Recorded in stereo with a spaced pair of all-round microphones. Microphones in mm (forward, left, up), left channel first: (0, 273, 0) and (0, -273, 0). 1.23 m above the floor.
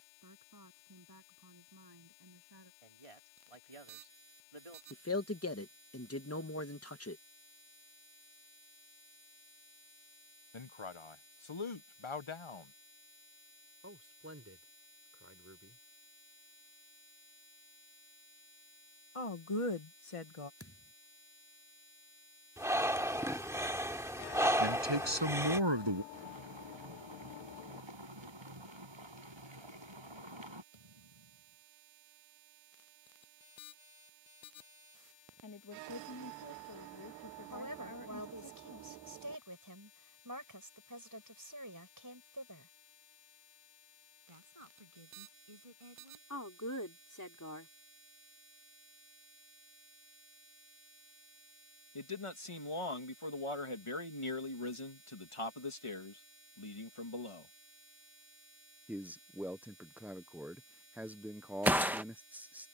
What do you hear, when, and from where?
0.2 s a woman speaking: 35° right (ahead or behind); by 2.7 s 45° right (ahead or behind)
2.8 s a man speaking: 80° right
4.9 s a man speaking: 25° left (ahead or behind)
10.5 s a man speaking: 60° left (ahead or behind)
13.8 s a man speaking: 25° right (ahead or behind)
19.1 s a woman speaking: 75° left (ahead or behind)
20.6 s a thud: 25° left (ahead or behind)
22.6 s breathing: 5° right (ahead or behind)
24.6 s a man speaking: 50° right (ahead or behind)
26.1 s boiling: 55° right (ahead or behind)
30.7 s a thud: 70° right (ahead or behind)
35.4 s a woman speaking: 40° left (ahead or behind)
37.5 s a woman speaking: 35° right (ahead or behind)
44.3 s a woman speaking: 75° right (ahead or behind)
46.3 s a woman speaking: 35° left (ahead or behind)
52.0 s a man speaking: 65° left (ahead or behind)
58.9 s a man speaking: 5° right (ahead or behind)
61.7 s a gunshot: 5° right (ahead or behind)